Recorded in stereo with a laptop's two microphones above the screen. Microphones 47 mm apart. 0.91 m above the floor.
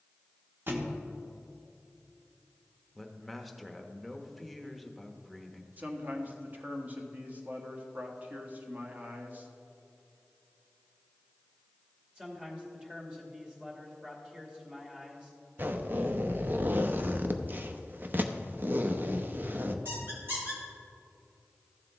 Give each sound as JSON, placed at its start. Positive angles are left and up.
{"t": 0.7, "sound": "a thud", "side_deg": -45, "distance_m": 1.0}
{"t": 3.0, "sound": "a man speaking", "side_deg": 0, "distance_m": 1.1}
{"t": 5.8, "sound": "a man speaking", "side_deg": -40, "distance_m": 1.4}
{"t": 12.2, "sound": "a man speaking", "side_deg": -20, "distance_m": 2.5}
{"t": 15.6, "sound": "a zipper", "side_deg": -45, "distance_m": 0.7}
{"t": 19.9, "sound": "a squeak", "side_deg": -50, "distance_m": 3.0}